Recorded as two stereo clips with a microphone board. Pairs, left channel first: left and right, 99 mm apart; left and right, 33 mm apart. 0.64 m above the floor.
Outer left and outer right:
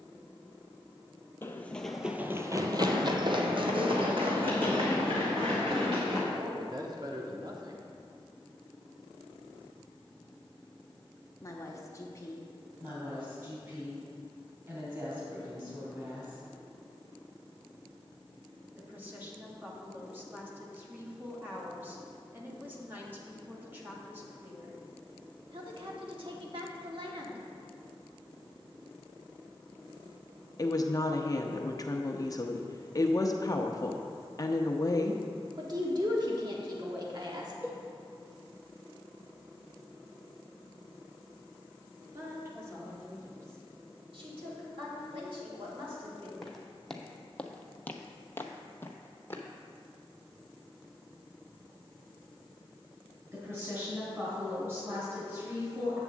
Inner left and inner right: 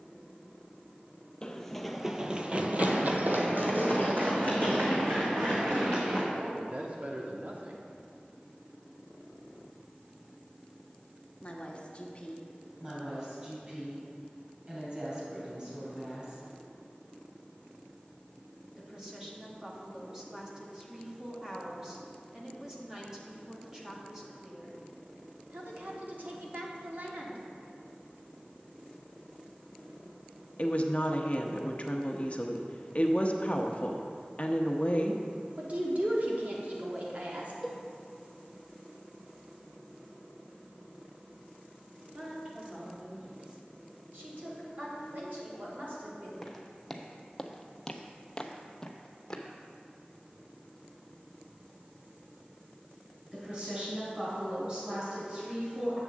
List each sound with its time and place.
1.4 s running footsteps: 25° left (ahead or behind), 0.8 m; by 6.2 s 65° right (ahead or behind), 3 m
6.3 s a man speaking: 45° right (ahead or behind), 0.9 m
11.4 s a woman speaking: 35° left (ahead or behind), 1.0 m
12.8 s a woman speaking: 35° right (ahead or behind), 3 m
18.8 s a woman speaking: 20° right (ahead or behind), 1.3 m
25.5 s a woman speaking: 60° right (ahead or behind), 1.3 m
30.6 s a woman speaking: 40° left (ahead or behind), 0.7 m
35.6 s a woman speaking: 45° right (ahead or behind), 1.2 m
37.6 s a cowbell: 15° right (ahead or behind), 1.1 m
42.1 s a woman speaking: 30° right (ahead or behind), 1.8 m
44.1 s a woman speaking: 65° right (ahead or behind), 2.5 m
46.4 s footsteps: centre (ahead or behind), 1.1 m; by 49.5 s 20° left (ahead or behind), 1.1 m
53.3 s a woman speaking: 25° right (ahead or behind), 3 m